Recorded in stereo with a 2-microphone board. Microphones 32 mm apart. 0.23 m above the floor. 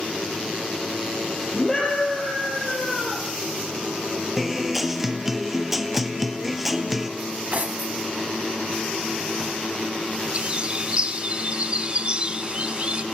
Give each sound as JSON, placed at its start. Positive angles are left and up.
{"t": 1.5, "sound": "a scream", "side_deg": 10, "distance_m": 7.5}
{"t": 4.4, "sound": "a guitar", "side_deg": -5, "distance_m": 1.0}
{"t": 7.2, "sound": "cutlery clinking", "side_deg": -50, "distance_m": 0.8}
{"t": 10.3, "sound": "a bird", "side_deg": -30, "distance_m": 0.8}